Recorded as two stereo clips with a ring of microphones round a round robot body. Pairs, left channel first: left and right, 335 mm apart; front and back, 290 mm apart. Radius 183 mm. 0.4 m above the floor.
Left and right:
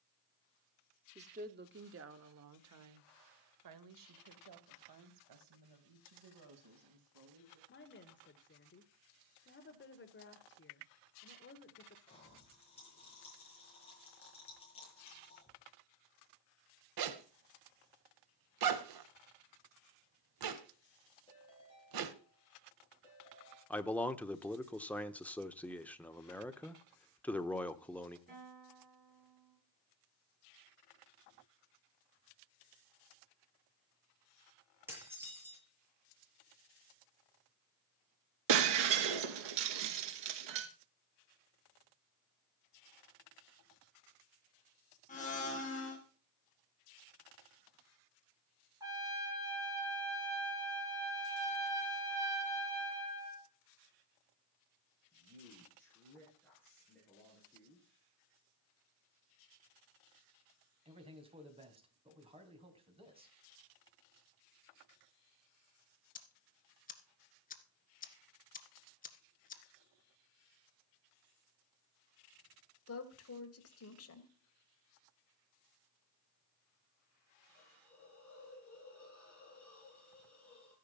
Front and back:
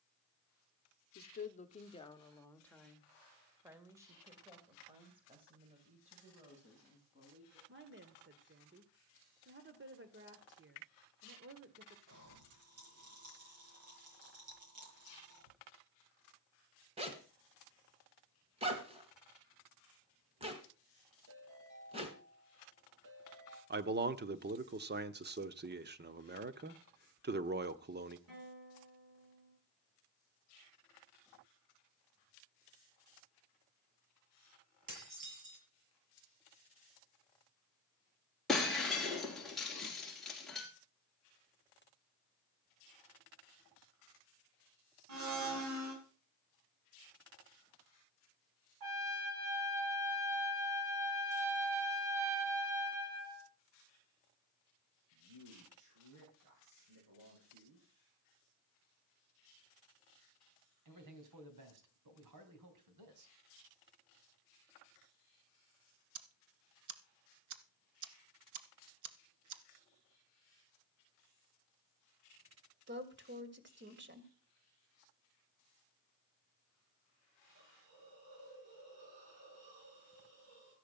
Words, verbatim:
She stood looking down a long time. Finally she picked up a fine specimen of each of the roses and slowly lit. "Mine in," said Sandy. "We have a bit of a graft here, and it wasn't difficult." I belong to the Political Science Association of America, to the Royal Colonial. Everything is for the best, but we hardly hoped for this. Globe towards extinction.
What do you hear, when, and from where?
1.1 s a woman speaking: 30° right, 1.1 m; by 7.6 s 110° right, 4 m
7.7 s a woman speaking: 140° left, 1.7 m
12.1 s a pop: 165° left, 9.5 m
17.0 s a zipper: 110° right, 1.4 m
21.3 s a ringtone: 165° left, 9.5 m
23.7 s a man speaking: 170° left, 1.0 m
28.3 s a guitar: 155° right, 9.5 m
34.9 s dishes clattering: 175° right, 8 m
38.5 s breaking glass: 90° right, 1.6 m
45.1 s a blender: 160° left, 5 m
48.8 s a trumpet: 170° right, 6.5 m
55.1 s a man speaking: 175° left, 7.5 m
60.9 s a man speaking: 165° right, 3 m
66.2 s ticking: 155° left, 1.5 m
72.9 s a woman speaking: 135° left, 2.5 m
77.5 s a hiss: 175° left, 7.5 m